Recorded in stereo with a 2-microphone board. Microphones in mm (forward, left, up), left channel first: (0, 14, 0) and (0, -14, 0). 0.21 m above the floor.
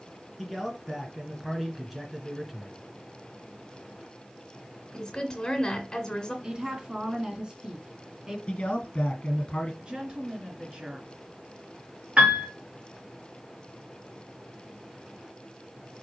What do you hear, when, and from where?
0.4 s a man speaking: 5° right (ahead or behind), 2 m
4.9 s a woman speaking: 25° left (ahead or behind), 2 m
6.4 s a woman speaking: 25° right (ahead or behind), 3 m
8.5 s a man speaking: 45° left (ahead or behind), 2.5 m
9.8 s a woman speaking: 30° right (ahead or behind), 2.5 m
12.2 s a piano: 50° right (ahead or behind), 2.5 m